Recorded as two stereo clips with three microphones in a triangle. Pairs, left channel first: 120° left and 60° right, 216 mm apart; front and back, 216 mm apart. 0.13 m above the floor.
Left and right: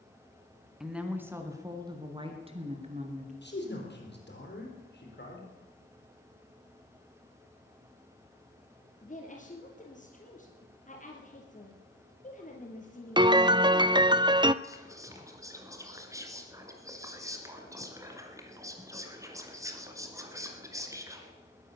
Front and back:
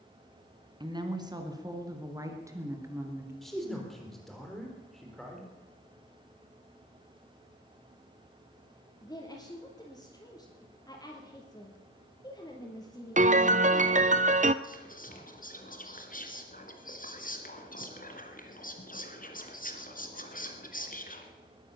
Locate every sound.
0.8 s a woman speaking: 145° right, 1.8 m; by 3.3 s 105° right, 2.5 m
3.4 s a man speaking: 90° left, 4 m
9.0 s a woman speaking: 70° left, 2.5 m
13.2 s a piano: 130° right, 0.6 m
14.6 s whispering: 5° left, 2 m